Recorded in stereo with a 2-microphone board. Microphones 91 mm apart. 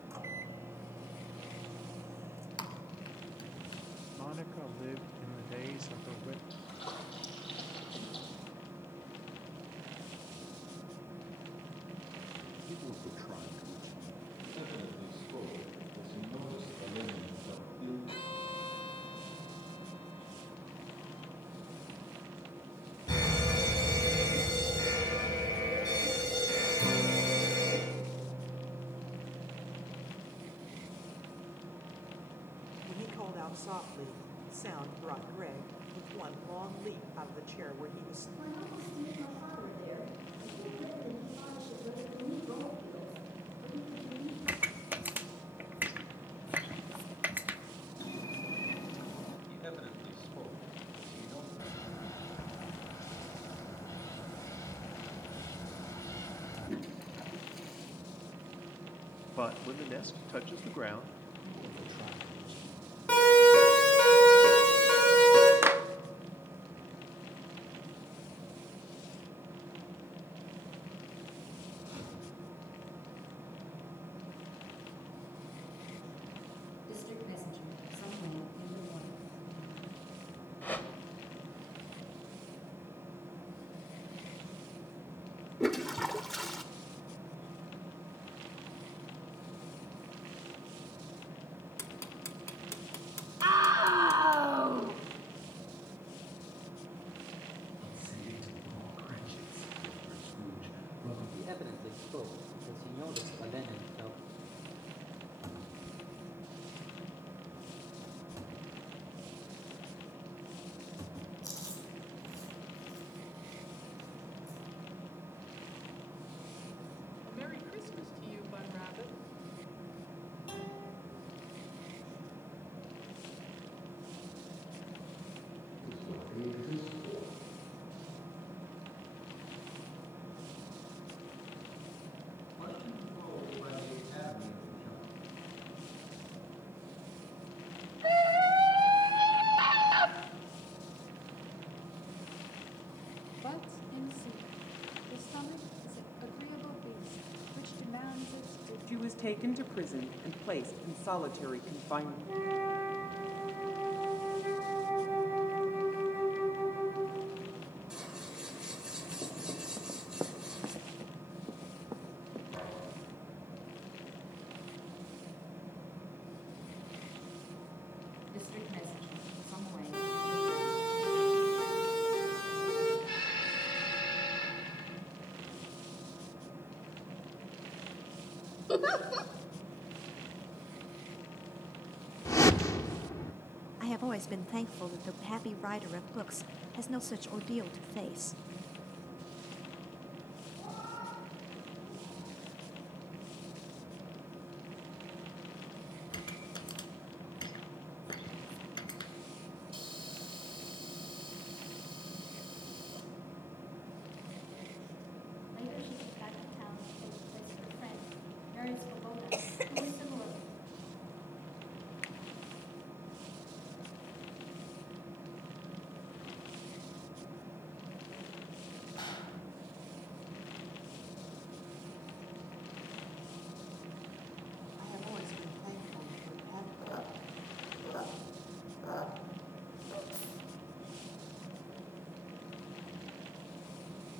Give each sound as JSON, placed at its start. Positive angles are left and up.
{"t": 0.1, "sound": "a microwave", "side_deg": -30, "distance_m": 1.7}
{"t": 2.6, "sound": "typing on a keyboard", "side_deg": 60, "distance_m": 1.7}
{"t": 4.2, "sound": "a man speaking", "side_deg": -10, "distance_m": 0.5}
{"t": 6.5, "sound": "a splash", "side_deg": 85, "distance_m": 7.0}
{"t": 12.7, "sound": "a man speaking", "side_deg": -35, "distance_m": 1.3}
{"t": 14.4, "sound": "a man speaking", "side_deg": -50, "distance_m": 5.5}
{"t": 18.1, "sound": "a violin", "side_deg": 85, "distance_m": 2.0}
{"t": 23.1, "sound": "a fire alarm", "side_deg": 45, "distance_m": 7.0}
{"t": 26.8, "sound": "a guitar", "side_deg": -20, "distance_m": 2.0}
{"t": 32.9, "sound": "a man speaking", "side_deg": -30, "distance_m": 1.7}
{"t": 38.4, "sound": "a woman speaking", "side_deg": -35, "distance_m": 7.0}
{"t": 44.4, "sound": "a pop", "side_deg": -20, "distance_m": 1.3}
{"t": 48.0, "sound": "a bird", "side_deg": 40, "distance_m": 1.1}
{"t": 49.5, "sound": "a man speaking", "side_deg": 15, "distance_m": 3.0}
{"t": 51.6, "sound": "a bird", "side_deg": 35, "distance_m": 0.8}
{"t": 56.7, "sound": "a toilet flushing", "side_deg": 0, "distance_m": 1.8}
{"t": 59.4, "sound": "a man speaking", "side_deg": 15, "distance_m": 0.9}
{"t": 61.4, "sound": "a man speaking", "side_deg": -60, "distance_m": 4.0}
{"t": 63.1, "sound": "a siren", "side_deg": 15, "distance_m": 8.5}
{"t": 65.6, "sound": "a clap", "side_deg": -25, "distance_m": 0.6}
{"t": 71.8, "sound": "a whoosh", "side_deg": -20, "distance_m": 6.0}
{"t": 76.9, "sound": "a woman speaking", "side_deg": 45, "distance_m": 7.0}
{"t": 80.6, "sound": "a whoosh", "side_deg": 20, "distance_m": 1.6}
{"t": 85.6, "sound": "a toilet flushing", "side_deg": 0, "distance_m": 1.1}
{"t": 91.8, "sound": "ticking", "side_deg": 30, "distance_m": 1.4}
{"t": 93.4, "sound": "a scream", "side_deg": -45, "distance_m": 1.1}
{"t": 97.8, "sound": "a man speaking", "side_deg": -15, "distance_m": 9.5}
{"t": 101.3, "sound": "a man speaking", "side_deg": -30, "distance_m": 1.3}
{"t": 103.2, "sound": "a snare drum", "side_deg": -60, "distance_m": 7.5}
{"t": 105.4, "sound": "a cupboard door", "side_deg": -35, "distance_m": 0.5}
{"t": 111.4, "sound": "chewing", "side_deg": 40, "distance_m": 6.5}
{"t": 117.3, "sound": "a woman speaking", "side_deg": 0, "distance_m": 3.0}
{"t": 120.5, "sound": "a guitar", "side_deg": 60, "distance_m": 8.5}
{"t": 125.8, "sound": "a man speaking", "side_deg": 45, "distance_m": 7.0}
{"t": 132.6, "sound": "a man speaking", "side_deg": 80, "distance_m": 8.0}
{"t": 138.0, "sound": "a scream", "side_deg": -55, "distance_m": 1.3}
{"t": 143.4, "sound": "a woman speaking", "side_deg": 55, "distance_m": 1.7}
{"t": 148.9, "sound": "a woman speaking", "side_deg": 25, "distance_m": 1.0}
{"t": 152.3, "sound": "a flute", "side_deg": -20, "distance_m": 5.5}
{"t": 157.9, "sound": "scissors", "side_deg": -10, "distance_m": 3.0}
{"t": 159.8, "sound": "running footsteps", "side_deg": -5, "distance_m": 1.2}
{"t": 162.5, "sound": "a thud", "side_deg": 5, "distance_m": 7.0}
{"t": 168.3, "sound": "a woman speaking", "side_deg": -15, "distance_m": 4.5}
{"t": 169.9, "sound": "a siren", "side_deg": -15, "distance_m": 10.0}
{"t": 173.1, "sound": "an alarm", "side_deg": 60, "distance_m": 3.5}
{"t": 178.7, "sound": "a giggle", "side_deg": 5, "distance_m": 1.5}
{"t": 182.2, "sound": "a whoosh", "side_deg": 35, "distance_m": 0.7}
{"t": 183.8, "sound": "a woman speaking", "side_deg": 5, "distance_m": 0.5}
{"t": 190.6, "sound": "a cat meowing", "side_deg": 45, "distance_m": 7.0}
{"t": 196.1, "sound": "a pop", "side_deg": 55, "distance_m": 1.6}
{"t": 199.7, "sound": "a hiss", "side_deg": -70, "distance_m": 2.5}
{"t": 205.5, "sound": "a woman speaking", "side_deg": 15, "distance_m": 4.5}
{"t": 209.3, "sound": "a cough", "side_deg": -25, "distance_m": 0.5}
{"t": 212.0, "sound": "a finger snap", "side_deg": 25, "distance_m": 0.5}
{"t": 219.0, "sound": "a gunshot", "side_deg": 55, "distance_m": 2.5}
{"t": 224.8, "sound": "a woman speaking", "side_deg": -50, "distance_m": 2.5}
{"t": 226.8, "sound": "a squeak", "side_deg": 40, "distance_m": 2.0}
{"t": 230.1, "sound": "a dropped coin", "side_deg": 25, "distance_m": 7.5}